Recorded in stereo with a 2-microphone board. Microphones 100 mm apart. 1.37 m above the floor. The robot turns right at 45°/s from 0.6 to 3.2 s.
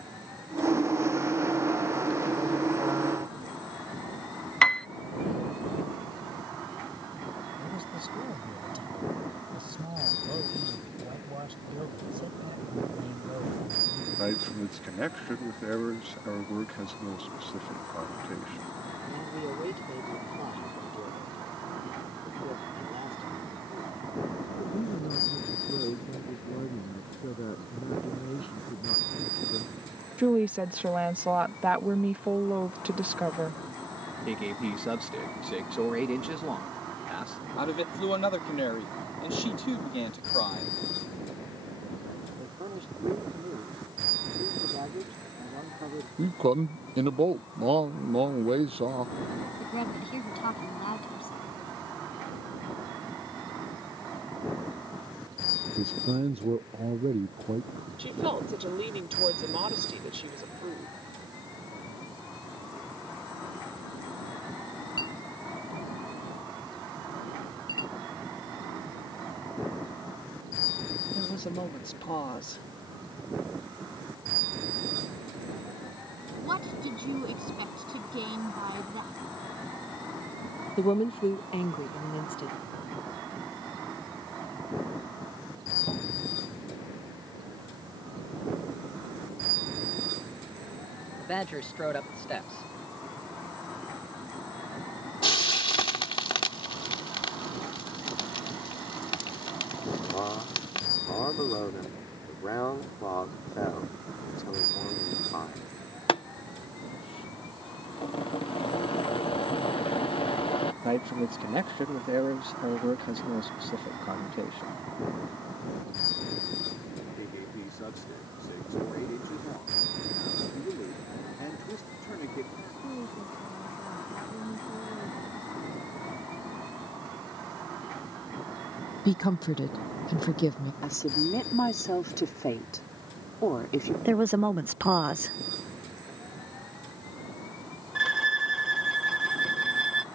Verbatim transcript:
What is this girl here attempting? A small, low-eating, whitewashed building set back from the main road from the view. Right from its connection with errors, our work has no specific connotation. And we await maybe imply from dear Lord, the fourth and last of our group. But we were not much afraid when it was light enough so that imagination could not picture them. Truly, said Sir Lancelot, that were me full loath to discover. He gave piece of stick, six or eight inches long. Pass. Out of it flew another canary, and she too began to cry. They furnished three canoes, two for baggage and one covered. We've come in a boat, long, long ways off. But Greg could hear her talking aloud to herself. His plans were already quite clear. She felt such a leaning towards immodesty that she was approved. There was a moment's pause. What did you expect to gain by that? The woman flew angry in an instant. The badger strode up the steps. Ah, far below them, the brown fog fell until it warmed into fire. Right from its connection with errors, our work has no specific connotation. Take a piece of stick, six or eight inches long, pass through the loop, and twist tourniquet firmly. Truly, said Sir Lancelot, that will me full loath to discover. Be comforted, and forgive me. I submit myself to fate, or if you... There was a moment's pause.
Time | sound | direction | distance
4.6 | a piano | 10° left (ahead or behind) | ?
7.6 | a man speaking | 60° right (ahead or behind) | ?
14.2 | a man speaking | 5° right (ahead or behind) | ?
19.1 | a man speaking | 80° right | ?
24.6 | a woman speaking | 65° left (ahead or behind) | ?
30.2 | a woman speaking | 15° right (ahead or behind) | ?
34.3 | a man speaking | 10° right (ahead or behind) | ?
37.6 | a man speaking | 65° left (ahead or behind) | ?
42.4 | a man speaking | 70° right (ahead or behind) | ?
46.2 | a man speaking | 75° right (ahead or behind) | ?
49.6 | a woman speaking | 65° left (ahead or behind) | ?
55.8 | a man speaking | 80° right | ?
58.0 | a woman speaking | 70° right (ahead or behind) | ?
65.0 | a clink | 50° left (ahead or behind) | ?
71.1 | a woman speaking | 55° left (ahead or behind) | ?
76.3 | a woman speaking | 50° right (ahead or behind) | ?
80.8 | a woman speaking | 65° left (ahead or behind) | ?
85.9 | a cupboard door | 50° left (ahead or behind) | ?
91.2 | a man speaking | 10° left (ahead or behind) | ?
95.2 | frying | 60° left (ahead or behind) | ?
100.1 | a man speaking | 40° left (ahead or behind) | ?
106.1 | boiling | 65° left (ahead or behind) | ?
110.8 | a man speaking | 55° right (ahead or behind) | ?
117.2 | a man speaking | 35° left (ahead or behind) | ?
122.8 | a woman speaking | 20° left (ahead or behind) | ?
129.1 | a woman speaking | 45° left (ahead or behind) | ?
130.8 | a woman speaking | 35° left (ahead or behind) | ?
134.1 | a woman speaking | 20° right (ahead or behind) | ?
137.9 | a violin | 10° right (ahead or behind) | ?